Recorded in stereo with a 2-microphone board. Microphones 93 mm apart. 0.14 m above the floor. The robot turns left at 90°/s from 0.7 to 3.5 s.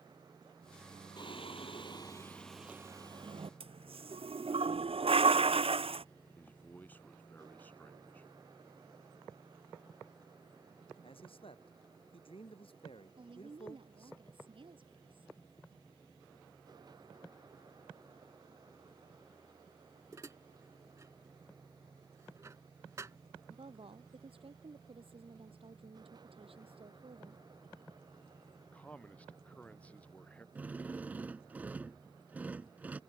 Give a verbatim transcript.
As he slept, he dreamed of his very Only beautiful... Only we need not walk at a snail's pace. Above all, we can strengthen the criticism against our dream interpretation still further. Commonest occurrences were...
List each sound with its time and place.
1.2 s singing: 125° left; by 3.5 s 85° right
3.6 s a toilet flushing: 80° right
6.4 s a man speaking: 20° left (ahead or behind)
11.0 s a man speaking: 70° left (ahead or behind)
13.2 s a woman speaking: 65° right (ahead or behind)
20.1 s dishes clattering: 30° right (ahead or behind)
23.5 s a woman speaking: 75° right (ahead or behind)
28.6 s a man speaking: 15° left (ahead or behind)
30.6 s a drill: 15° right (ahead or behind)